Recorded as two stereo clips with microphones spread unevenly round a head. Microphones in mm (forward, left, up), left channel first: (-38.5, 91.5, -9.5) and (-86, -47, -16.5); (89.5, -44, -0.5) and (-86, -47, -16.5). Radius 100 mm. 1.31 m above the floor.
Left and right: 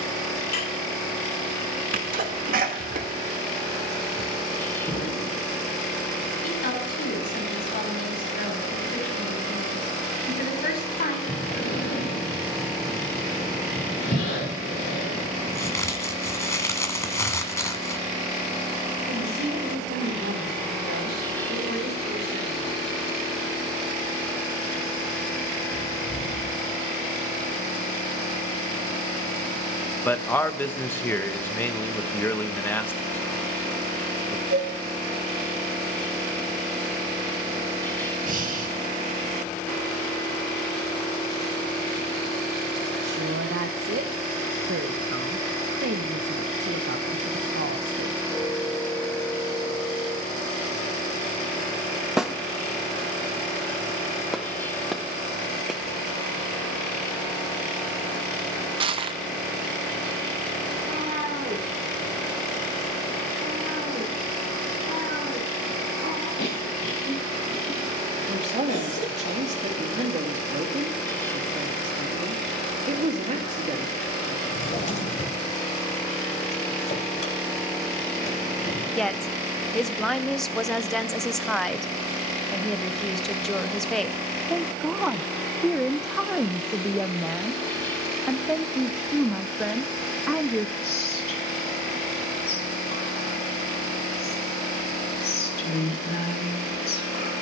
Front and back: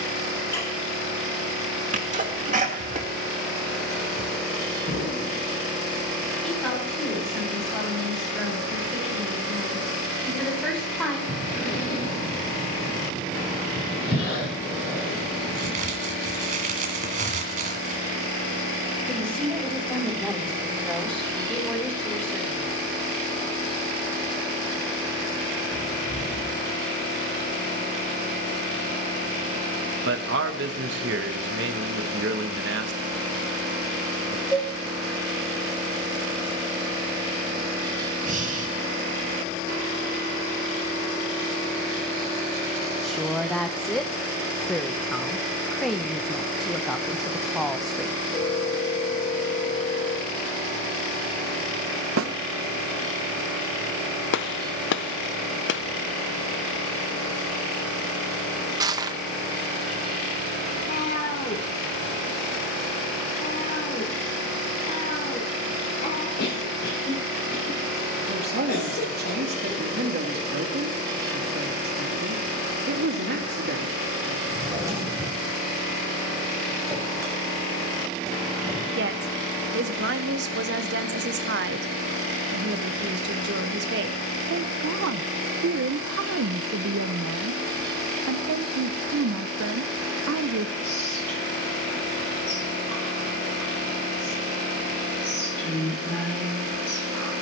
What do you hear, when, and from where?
0.5 s dishes clattering: 75° left, 1.8 m
1.9 s a sneeze: 130° right, 1.6 m
4.9 s an explosion: straight ahead, 5.5 m
6.4 s a woman speaking: 85° left, 5.5 m
11.3 s breathing: 50° left, 5 m
15.5 s a crack: 135° left, 1.9 m
19.1 s a woman speaking: 85° right, 5 m
25.7 s a cupboard door: 75° left, 6.5 m
30.1 s a man speaking: 145° left, 0.9 m
34.5 s a cowbell: 80° right, 2 m
38.2 s breathing: 135° right, 1.8 m
43.0 s a woman speaking: 85° right, 0.8 m
48.3 s a phone ringing: 25° left, 7.5 m
52.2 s a snare drum: 165° left, 0.8 m
54.3 s a gunshot: 20° right, 0.5 m
58.8 s crushing: 120° right, 0.5 m
60.7 s a cat meowing: 40° right, 3.5 m
66.4 s a cough: 45° left, 5.5 m
68.3 s a woman speaking: 150° right, 2.5 m
74.5 s a drawer: 105° left, 3 m
79.0 s a woman speaking: 160° left, 0.9 m
84.5 s a woman speaking: 165° left, 0.5 m
90.8 s whispering: 80° left, 3 m